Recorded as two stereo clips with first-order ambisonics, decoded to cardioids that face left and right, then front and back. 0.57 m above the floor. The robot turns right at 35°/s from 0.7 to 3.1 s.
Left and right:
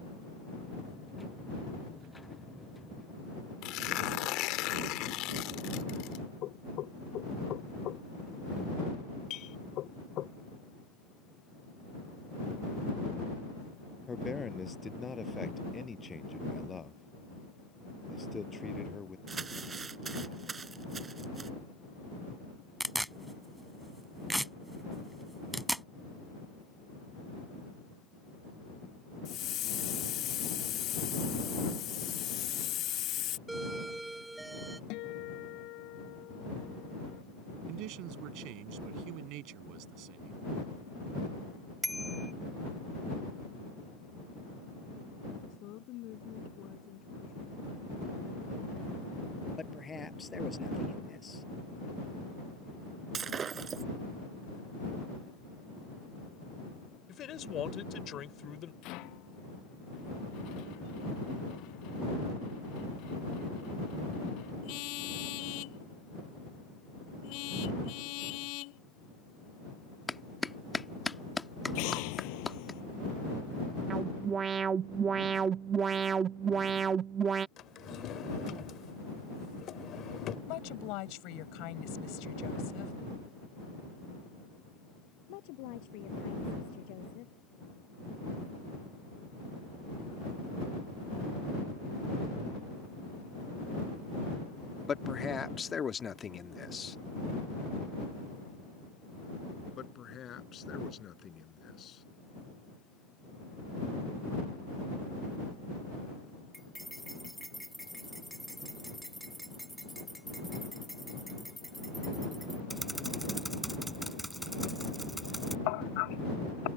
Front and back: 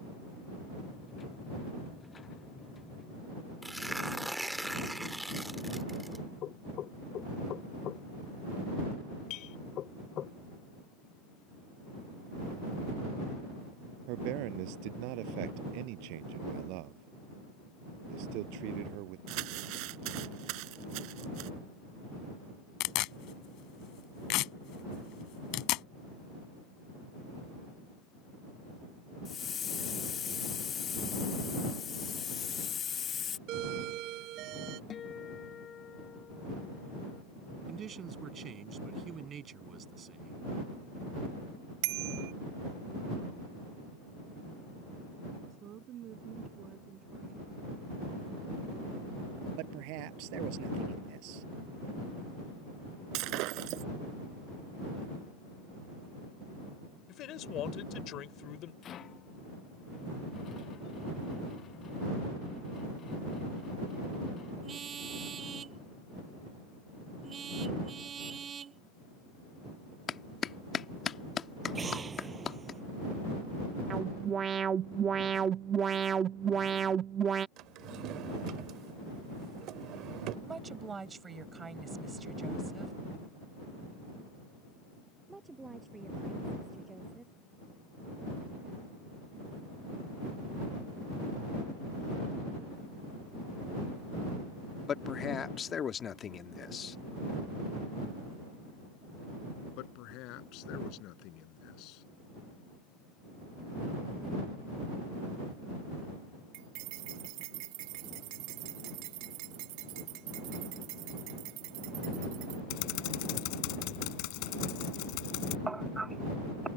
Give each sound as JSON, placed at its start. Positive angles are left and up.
{"t": 3.6, "sound": "tearing paper", "azimuth_deg": 95}
{"t": 6.4, "sound": "knocking", "azimuth_deg": 45}
{"t": 9.3, "sound": "a clink", "azimuth_deg": 40}
{"t": 14.1, "sound": "a man speaking", "azimuth_deg": 165}
{"t": 19.3, "sound": "crumpling", "azimuth_deg": -160}
{"t": 22.8, "sound": "tearing paper", "azimuth_deg": -5}
{"t": 29.2, "sound": "a hiss", "azimuth_deg": 55}
{"t": 33.5, "sound": "a doorbell", "azimuth_deg": -170}
{"t": 34.9, "sound": "a guitar", "azimuth_deg": 65}
{"t": 37.7, "sound": "a man speaking", "azimuth_deg": -120}
{"t": 41.8, "sound": "a bicycle bell", "azimuth_deg": 180}
{"t": 45.5, "sound": "a woman speaking", "azimuth_deg": 125}
{"t": 49.6, "sound": "a man speaking", "azimuth_deg": 165}
{"t": 53.1, "sound": "breaking glass", "azimuth_deg": -155}
{"t": 57.1, "sound": "a man speaking", "azimuth_deg": 40}
{"t": 58.8, "sound": "a rattle", "azimuth_deg": 55}
{"t": 64.6, "sound": "a car horn", "azimuth_deg": 115}
{"t": 70.1, "sound": "a clap", "azimuth_deg": 20}
{"t": 71.8, "sound": "an explosion", "azimuth_deg": 105}
{"t": 73.9, "sound": "an alarm", "azimuth_deg": -135}
{"t": 77.6, "sound": "a drawer", "azimuth_deg": 140}
{"t": 80.5, "sound": "a woman speaking", "azimuth_deg": 105}
{"t": 85.3, "sound": "a woman speaking", "azimuth_deg": 100}
{"t": 94.9, "sound": "a man speaking", "azimuth_deg": 35}
{"t": 99.8, "sound": "a man speaking", "azimuth_deg": 30}
{"t": 106.5, "sound": "cutlery clinking", "azimuth_deg": 180}
{"t": 112.7, "sound": "typing on a keyboard", "azimuth_deg": -5}
{"t": 115.7, "sound": "hammering", "azimuth_deg": 100}